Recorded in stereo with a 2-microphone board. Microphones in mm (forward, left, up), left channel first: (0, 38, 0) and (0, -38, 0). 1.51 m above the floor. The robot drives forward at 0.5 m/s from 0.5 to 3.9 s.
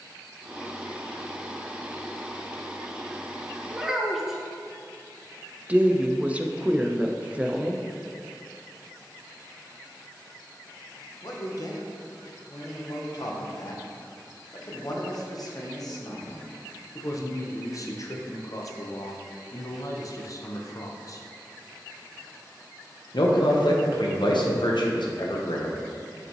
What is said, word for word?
Davy was a queer little fellow. What, Lieutenant? What in the world are you talking about? What did one of us discern this morning? It was me and Lucy tripping across the walk in the lightest of summer frolics. No conflict between vice and virtue is ever rare.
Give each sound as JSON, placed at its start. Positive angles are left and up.
{"t": 3.7, "sound": "a child speaking", "side_deg": -5, "distance_m": 0.9}
{"t": 5.7, "sound": "a woman speaking", "side_deg": -15, "distance_m": 0.6}
{"t": 11.2, "sound": "a man speaking", "side_deg": 55, "distance_m": 1.1}
{"t": 16.9, "sound": "a man speaking", "side_deg": 50, "distance_m": 0.9}
{"t": 23.1, "sound": "a man speaking", "side_deg": 80, "distance_m": 1.1}